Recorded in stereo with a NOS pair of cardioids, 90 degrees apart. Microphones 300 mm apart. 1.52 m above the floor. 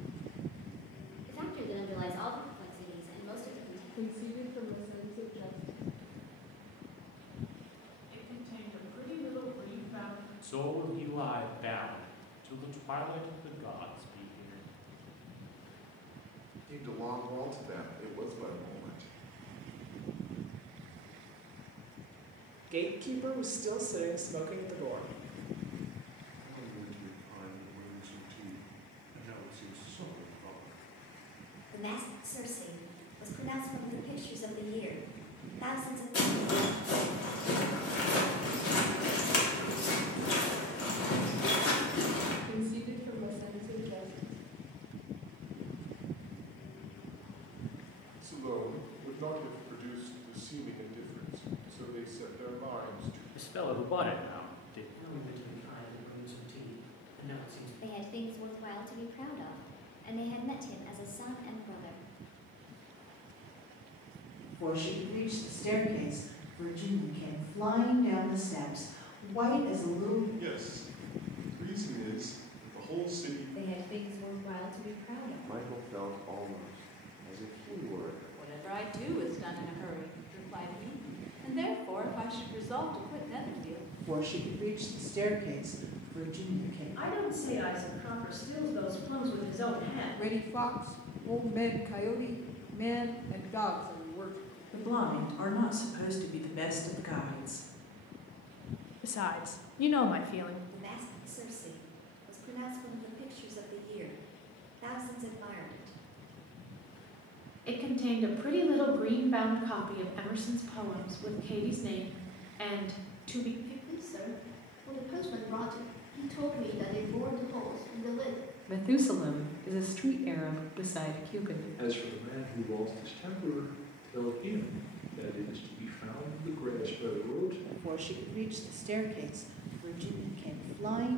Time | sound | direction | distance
1.3 | a woman speaking | 10° left | 1.6 m
4.0 | a woman speaking | 50° left | 0.6 m
8.1 | a woman speaking | 40° left | 1.9 m
10.4 | a man speaking | 60° left | 0.9 m
16.7 | a woman speaking | 5° right | 1.4 m
22.7 | a woman speaking | 25° right | 0.7 m
26.4 | a man speaking | 45° right | 0.9 m
31.7 | a woman speaking | 45° left | 2.0 m
36.1 | a rattle | 50° left | 1.2 m
42.5 | a woman speaking | 30° right | 1.2 m
48.2 | a man speaking | 25° right | 1.1 m
53.4 | a man speaking | 50° left | 0.7 m
54.9 | a man speaking | 35° left | 1.9 m
57.8 | a woman speaking | 30° left | 0.9 m
64.4 | a woman speaking | 60° left | 1.5 m
70.4 | a man speaking | 30° right | 1.1 m
73.5 | a woman speaking | 25° left | 1.7 m
75.5 | a man speaking | 10° right | 0.6 m
78.4 | a woman speaking | straight ahead | 1.2 m
83.9 | a woman speaking | 10° right | 0.6 m
87.0 | a woman speaking | 50° left | 1.7 m
90.2 | a woman speaking | 10° left | 0.5 m
94.7 | a woman speaking | 60° left | 1.2 m
99.0 | a woman speaking | 60° left | 0.5 m
100.7 | a woman speaking | 35° right | 0.7 m
107.7 | a woman speaking | 5° left | 1.2 m
113.6 | a woman speaking | 30° left | 1.3 m
118.7 | a woman speaking | 5° left | 0.7 m
121.8 | a man speaking | 15° left | 1.5 m
127.7 | a woman speaking | 25° right | 0.6 m